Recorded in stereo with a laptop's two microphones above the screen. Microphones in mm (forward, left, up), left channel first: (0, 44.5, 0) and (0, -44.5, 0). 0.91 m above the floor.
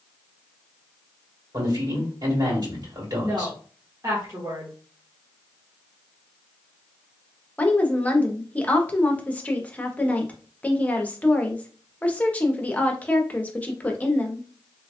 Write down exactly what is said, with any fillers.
On the feeding and management of dogs. No. Afterward. When he was in London he often walked the streets half the night, thinking out his stories, or searching for the odd characters which he put in them.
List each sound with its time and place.
1.5 s a man speaking: 50° right (ahead or behind), 2.5 m
3.2 s a woman speaking: 40° right (ahead or behind), 1.1 m
7.6 s a woman speaking: 15° left (ahead or behind), 0.9 m